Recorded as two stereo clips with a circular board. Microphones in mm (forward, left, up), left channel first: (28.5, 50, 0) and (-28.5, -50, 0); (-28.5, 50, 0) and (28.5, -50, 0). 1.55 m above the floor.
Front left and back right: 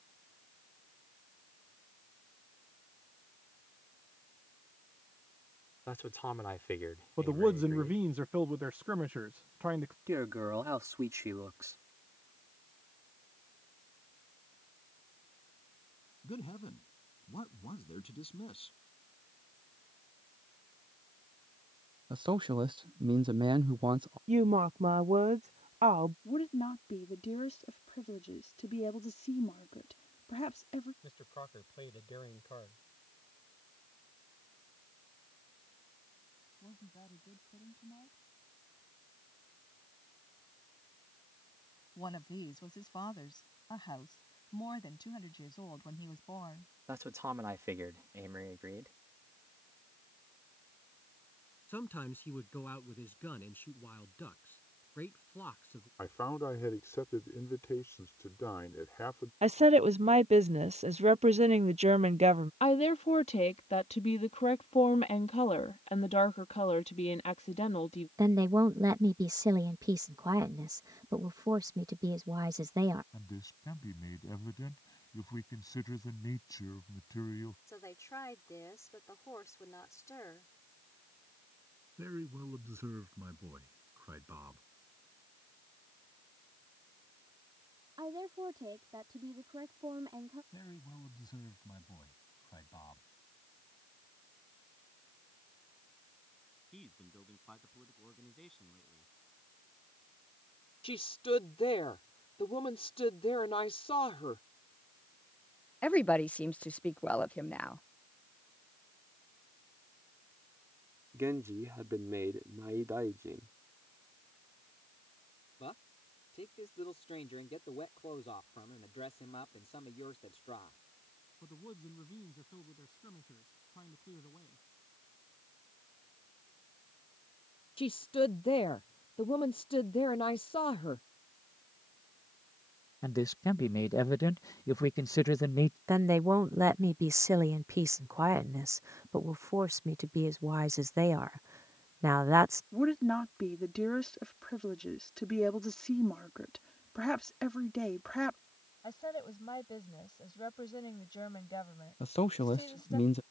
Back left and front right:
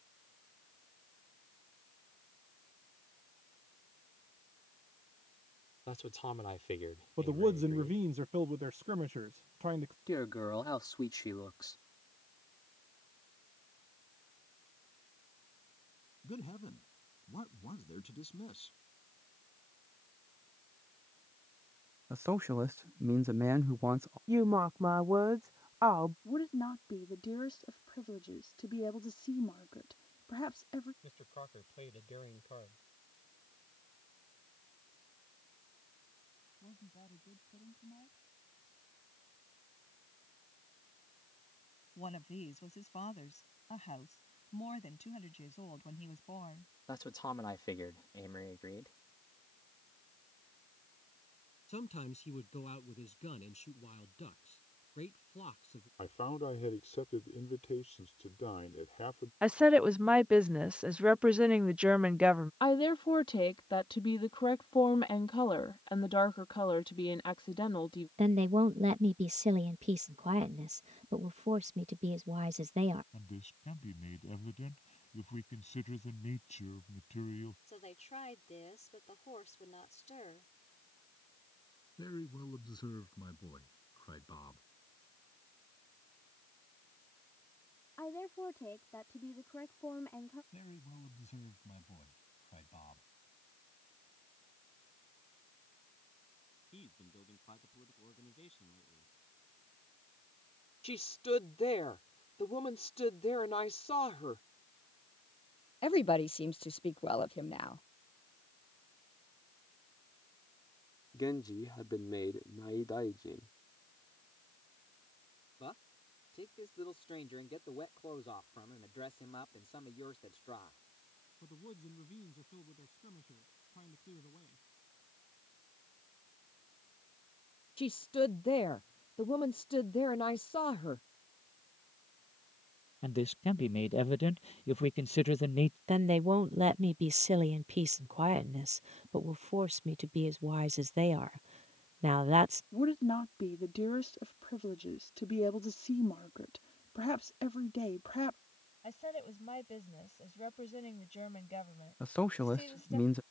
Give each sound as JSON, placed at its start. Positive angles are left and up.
{"t": 5.9, "sound": "a man speaking", "azimuth_deg": 130}
{"t": 7.2, "sound": "a man speaking", "azimuth_deg": -45}
{"t": 10.1, "sound": "a man speaking", "azimuth_deg": 175}
{"t": 16.2, "sound": "a man speaking", "azimuth_deg": 95}
{"t": 22.1, "sound": "a man speaking", "azimuth_deg": -120}
{"t": 24.3, "sound": "a woman speaking", "azimuth_deg": -120}
{"t": 26.2, "sound": "a woman speaking", "azimuth_deg": 75}
{"t": 31.0, "sound": "a man speaking", "azimuth_deg": 105}
{"t": 36.6, "sound": "a woman speaking", "azimuth_deg": 105}
{"t": 42.0, "sound": "a woman speaking", "azimuth_deg": 110}
{"t": 46.9, "sound": "a man speaking", "azimuth_deg": 175}
{"t": 51.7, "sound": "a man speaking", "azimuth_deg": 135}
{"t": 56.0, "sound": "a man speaking", "azimuth_deg": 125}
{"t": 59.4, "sound": "a woman speaking", "azimuth_deg": -140}
{"t": 62.6, "sound": "a woman speaking", "azimuth_deg": 80}
{"t": 68.2, "sound": "a woman speaking", "azimuth_deg": -65}
{"t": 73.1, "sound": "a man speaking", "azimuth_deg": 120}
{"t": 77.7, "sound": "a woman speaking", "azimuth_deg": 125}
{"t": 82.0, "sound": "a man speaking", "azimuth_deg": 170}
{"t": 88.0, "sound": "a woman speaking", "azimuth_deg": -170}
{"t": 90.5, "sound": "a man speaking", "azimuth_deg": 115}
{"t": 96.7, "sound": "a man speaking", "azimuth_deg": 145}
{"t": 100.8, "sound": "a woman speaking", "azimuth_deg": 95}
{"t": 105.8, "sound": "a woman speaking", "azimuth_deg": 135}
{"t": 111.1, "sound": "a man speaking", "azimuth_deg": 175}
{"t": 115.6, "sound": "a man speaking", "azimuth_deg": 85}
{"t": 121.4, "sound": "a man speaking", "azimuth_deg": 110}
{"t": 127.8, "sound": "a woman speaking", "azimuth_deg": 90}
{"t": 133.0, "sound": "a man speaking", "azimuth_deg": 115}
{"t": 135.9, "sound": "a woman speaking", "azimuth_deg": -55}
{"t": 142.7, "sound": "a woman speaking", "azimuth_deg": 145}
{"t": 148.8, "sound": "a woman speaking", "azimuth_deg": 110}
{"t": 152.0, "sound": "a man speaking", "azimuth_deg": 45}